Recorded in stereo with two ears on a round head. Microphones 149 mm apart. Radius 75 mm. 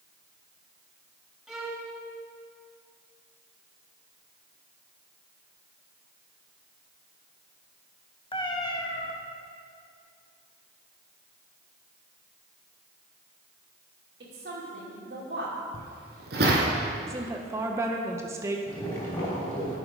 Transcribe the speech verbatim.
It's something in the walk. Isn't that far better than to state?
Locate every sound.
1.5 s a violin: centre (ahead or behind), 1.4 m
8.3 s a cat meowing: 25° left (ahead or behind), 0.7 m
14.2 s a woman speaking: 60° right (ahead or behind), 2.5 m
15.7 s footsteps: 65° right (ahead or behind), 3 m
17.1 s a woman speaking: 15° right (ahead or behind), 0.7 m
18.7 s boiling: 25° left (ahead or behind), 2.5 m